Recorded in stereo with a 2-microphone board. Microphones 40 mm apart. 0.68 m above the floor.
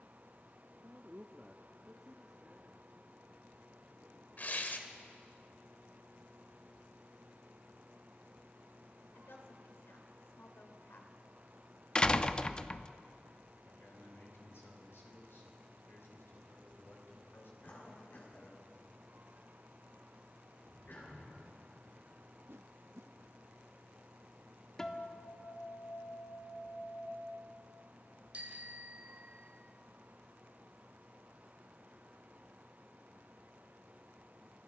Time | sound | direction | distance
0.8 | a man speaking | 40° right (ahead or behind) | 0.7 m
4.4 | tearing paper | 45° left (ahead or behind) | 1.4 m
9.2 | a woman speaking | 65° left (ahead or behind) | 3 m
11.9 | a door slam | 20° left (ahead or behind) | 0.5 m
13.7 | a man speaking | 75° left (ahead or behind) | 4.5 m
17.6 | a cough | 55° left (ahead or behind) | 6.5 m
22.5 | a whoosh | 80° right | 0.5 m
24.8 | a guitar | 15° left (ahead or behind) | 1.3 m
28.3 | a bicycle bell | 35° right (ahead or behind) | 2.5 m